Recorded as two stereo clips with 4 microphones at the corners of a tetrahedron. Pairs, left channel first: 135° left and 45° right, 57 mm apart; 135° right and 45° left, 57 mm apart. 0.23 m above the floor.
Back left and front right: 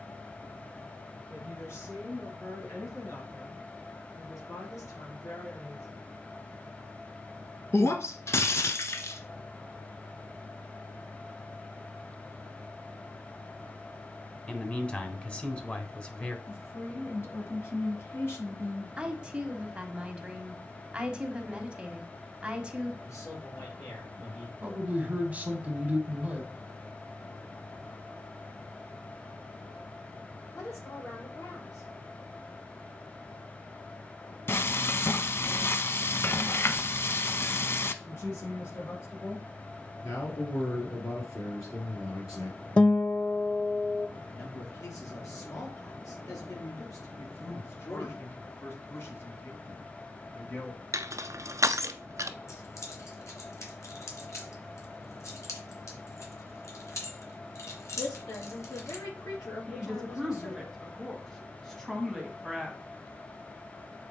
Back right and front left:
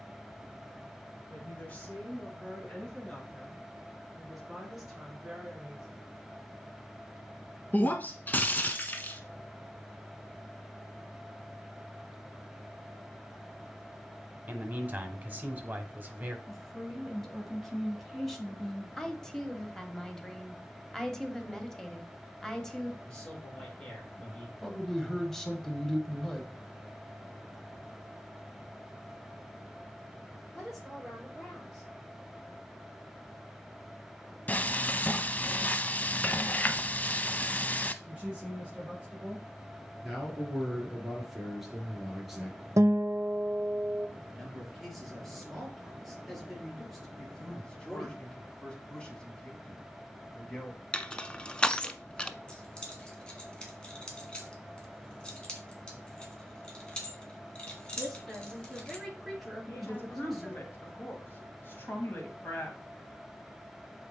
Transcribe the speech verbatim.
They've neither seen nor heard anything of her. It was by this time very uneasy. Whoops! In the meantime, Kasim's wife was very a free and open communication being. I too have had my dream. I too have meditated. I too. The silver white hair, maybe. Probably heard something you didn't like. Let us go around the grounds. Did you see Mister Huxtable? Now a word about affairs that are not exactly. The number of cases of smallpox has been reduced. Influence George into the first bushes in Cape Town. Miguel. This, then, was the very creature of which I was a servant. Of course. Strongly, perhaps.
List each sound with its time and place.
1.3 s a woman speaking: 170° left, 3 m; by 6.0 s 115° left, 3.5 m
7.7 s breaking glass: 165° left, 0.9 m
14.5 s a man speaking: 85° left, 1.3 m
16.5 s a woman speaking: 140° left, 2 m
19.0 s a woman speaking: 75° right, 1.1 m
23.1 s a man speaking: 150° left, 4 m
24.6 s a man speaking: 60° right, 1.3 m
30.5 s a woman speaking: 130° left, 6 m
34.5 s frying: 170° left, 0.5 m
38.0 s a woman speaking: 115° left, 4.5 m
40.0 s a man speaking: 130° left, 3 m
42.8 s a guitar: 70° left, 0.9 m
44.2 s a man speaking: 135° left, 4.5 m
47.2 s a man speaking: 155° left, 2.5 m
50.9 s crushing: 65° right, 0.6 m
52.5 s keys jangling: 155° left, 2.0 m
58.0 s a woman speaking: 135° left, 4.5 m
59.7 s a woman speaking: 140° right, 1.9 m